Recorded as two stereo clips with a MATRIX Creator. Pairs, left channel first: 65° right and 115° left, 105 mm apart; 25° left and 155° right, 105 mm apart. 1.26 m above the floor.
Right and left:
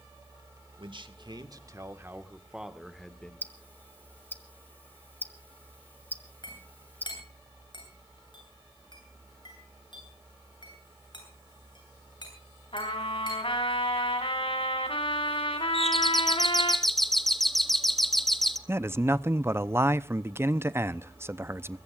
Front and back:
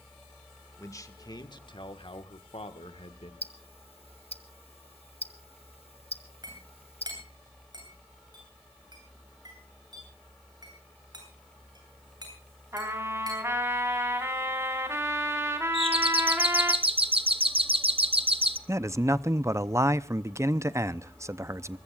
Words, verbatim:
When she came to tell how her father had been That is nothing but a lie from beginning to end, said the herdsman.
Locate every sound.
0.8 s a man speaking: 85° left, 1.7 m; by 3.3 s 15° left, 1.7 m
3.4 s ticking: 5° left, 1.0 m
6.4 s a clink: 110° right, 9 m
12.7 s a trumpet: 90° right, 4 m
15.7 s a doorbell: 155° right, 1.2 m
18.7 s a man speaking: 165° left, 0.6 m